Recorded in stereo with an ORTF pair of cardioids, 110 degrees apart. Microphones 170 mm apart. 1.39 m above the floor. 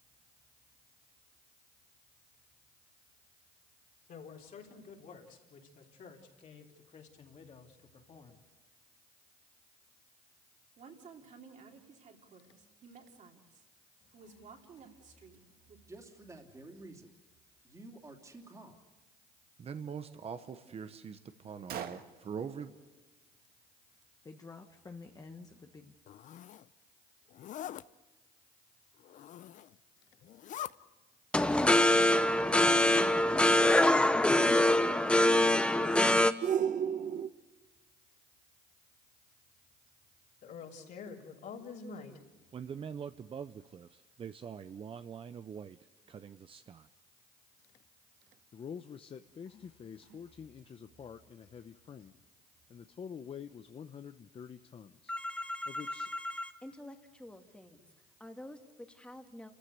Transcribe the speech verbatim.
There were certain good works which the church gave to Christian widows to perform. Once on coming out of his headquarters, he met Silas, who was walking up the street with... Just for that very reason, you are too calm. Then most awful fear seized upon all, for over... They dropped from the ends of the big... stared with all his might. When the men looked above the cliffs, they saw a long line of white cutting the sky. The rolls were set face to face fourteen inches apart in a heavy frame, and the total weight was one hundred thirty tons, of which... Intellectual things are those which have no...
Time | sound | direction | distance
4.1 | a man speaking | 60° left | 4.5 m
10.8 | a woman speaking | 50° right | 3.5 m
15.9 | a man speaking | 20° right | 3 m
19.6 | a man speaking | 40° right | 1.1 m
21.7 | a gunshot | 70° right | 1.5 m
24.2 | a woman speaking | 20° left | 1.2 m
26.1 | a zipper | 55° left | 0.5 m
31.3 | an alarm | 5° left | 0.8 m
36.4 | a shout | 55° right | 0.8 m
40.4 | a woman speaking | 70° left | 5.5 m
42.5 | a man speaking | 35° right | 0.6 m
48.5 | a man speaking | 35° left | 0.8 m
55.1 | a phone ringing | 10° left | 3 m
56.6 | a woman speaking | 5° left | 2 m